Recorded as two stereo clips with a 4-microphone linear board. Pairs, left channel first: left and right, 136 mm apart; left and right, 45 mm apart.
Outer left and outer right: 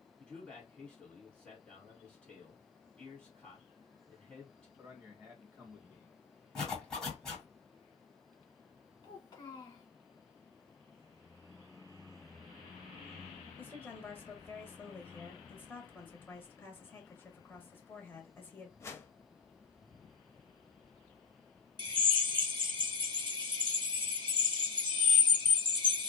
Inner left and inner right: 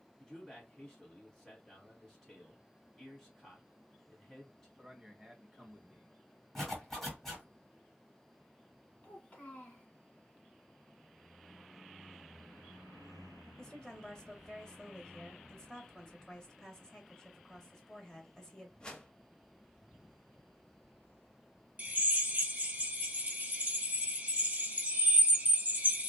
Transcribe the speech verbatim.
He drew back hastily and sat down on his tail, ears cocked, and head... Put on your hat and come with me. Mister Dunbar spoke very slowly here, and stopped once or twice to pass his handkerchief across his forehead, as he had...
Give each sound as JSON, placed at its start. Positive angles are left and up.
{"t": 0.2, "sound": "a man speaking", "side_deg": 10, "distance_m": 1.9}
{"t": 4.8, "sound": "a man speaking", "side_deg": -10, "distance_m": 1.4}
{"t": 6.5, "sound": "a zipper", "side_deg": 5, "distance_m": 1.5}
{"t": 9.0, "sound": "a child speaking", "side_deg": 35, "distance_m": 1.6}
{"t": 13.6, "sound": "a woman speaking", "side_deg": 15, "distance_m": 1.0}
{"t": 18.8, "sound": "a whoosh", "side_deg": 20, "distance_m": 0.6}
{"t": 21.8, "sound": "a drill", "side_deg": -40, "distance_m": 0.6}